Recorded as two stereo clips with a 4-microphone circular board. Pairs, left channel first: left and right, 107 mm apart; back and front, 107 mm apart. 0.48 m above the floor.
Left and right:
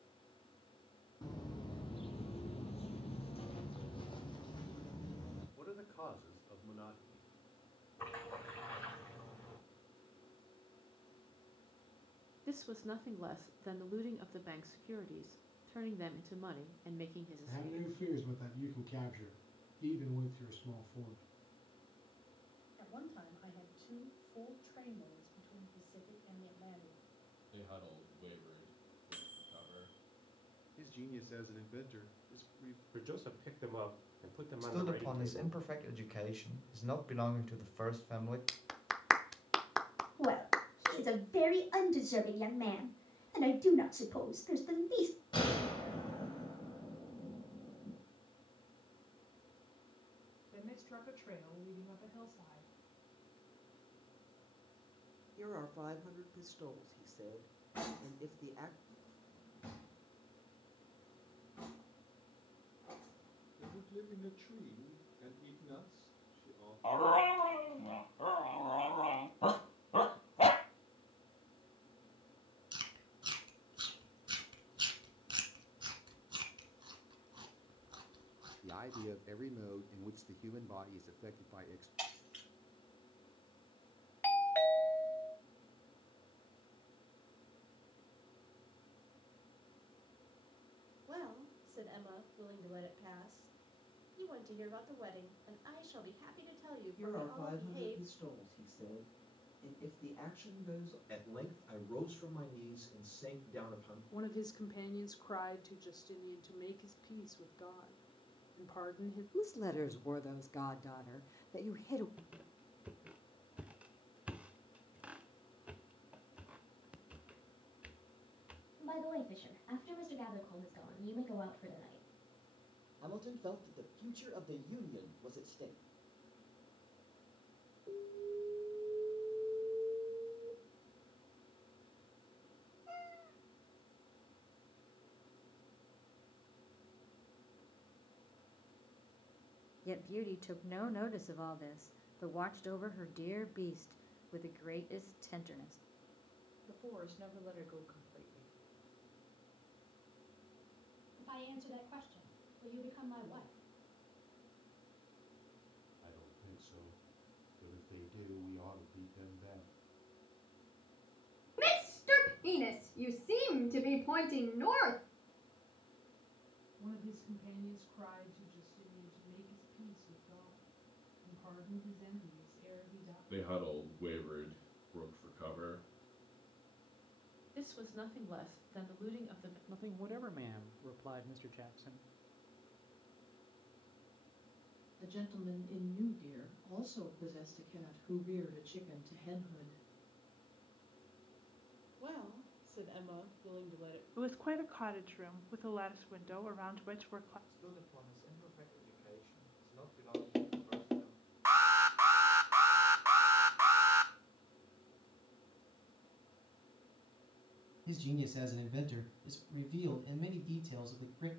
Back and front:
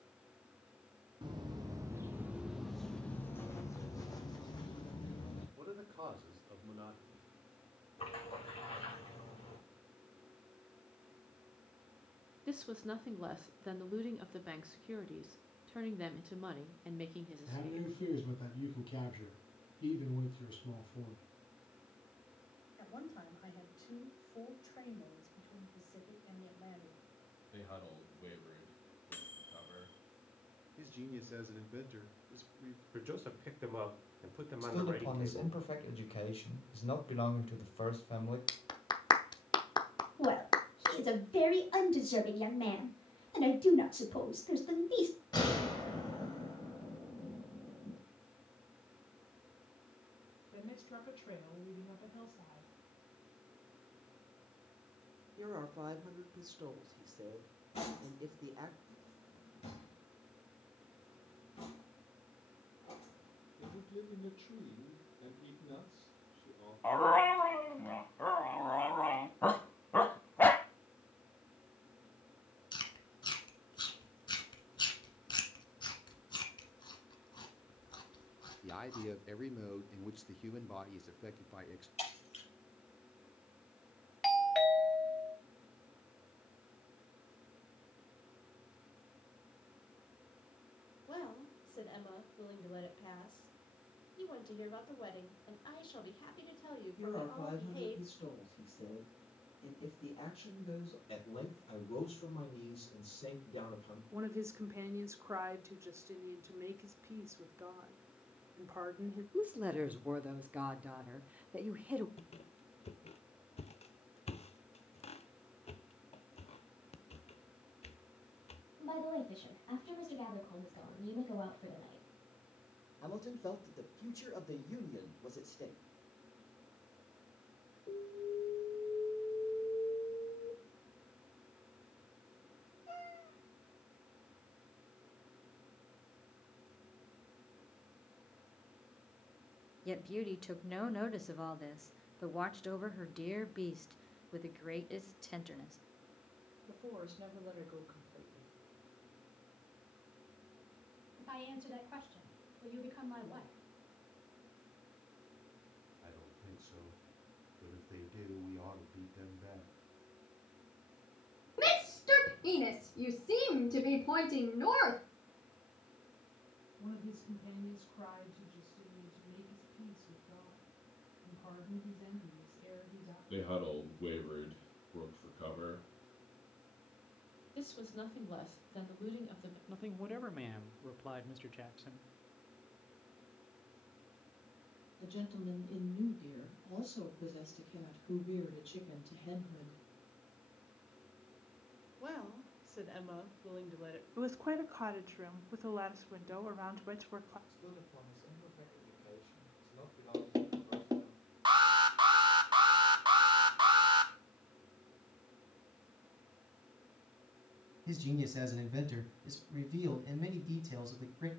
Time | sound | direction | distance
1.2 | footsteps | 40° left | 1.1 m
5.6 | a man speaking | 25° left | 1.9 m
8.0 | a splash | 160° left | 5.5 m
12.5 | a woman speaking | 65° right | 0.7 m
17.5 | a man speaking | 145° left | 3.5 m
22.8 | a woman speaking | 130° left | 3 m
27.5 | a man speaking | 115° right | 3 m
29.1 | a microwave | 145° right | 0.8 m
30.8 | a man speaking | 40° left | 1.2 m
32.9 | a man speaking | 65° right | 1.6 m
34.6 | a man speaking | 175° right | 2 m
38.5 | a clap | 175° left | 0.7 m
40.2 | a woman speaking | 150° left | 4 m
45.3 | a gunshot | 135° left | 3 m
50.5 | a woman speaking | 150° left | 3.5 m
55.4 | a woman speaking | 40° right | 1.3 m
57.7 | cutlery clinking | 160° left | 4 m
63.6 | a man speaking | 170° left | 5 m
66.8 | a dog barking | 110° left | 0.8 m
72.7 | chewing | 135° right | 1.3 m
78.6 | a man speaking | 95° right | 0.7 m
82.0 | breaking glass | 170° right | 5.5 m
84.2 | a doorbell | 95° left | 1.2 m
91.1 | a woman speaking | 140° right | 2 m
97.0 | a woman speaking | 160° left | 4 m
101.1 | a man speaking | 165° left | 5.5 m
104.1 | a woman speaking | 55° left | 1.1 m
109.3 | a woman speaking | 65° left | 0.9 m
112.2 | a squeak | 170° right | 0.5 m
118.8 | a woman speaking | 140° left | 4 m
123.0 | a man speaking | 125° right | 2 m
127.9 | an alarm | 155° right | 3.5 m
132.9 | a cat meowing | 170° right | 4.5 m
139.8 | a woman speaking | 100° left | 0.8 m
146.7 | a woman speaking | 25° right | 1.8 m
151.2 | a woman speaking | 75° right | 2.5 m
156.0 | a man speaking | 60° right | 2.5 m
161.6 | a shout | 150° left | 1.0 m
166.8 | a woman speaking | 140° right | 3.5 m
173.3 | a man speaking | 160° right | 5.5 m
177.6 | a woman speaking | 160° right | 2 m
179.7 | a man speaking | 90° right | 0.8 m
185.0 | a woman speaking | 165° right | 5 m
192.0 | a woman speaking | 85° right | 1.7 m
194.2 | a woman speaking | 30° right | 0.8 m
197.5 | a man speaking | 165° left | 5.5 m
200.1 | knocking | straight ahead | 0.9 m
201.4 | an alarm | 30° right | 0.9 m
207.9 | a man speaking | 55° right | 3 m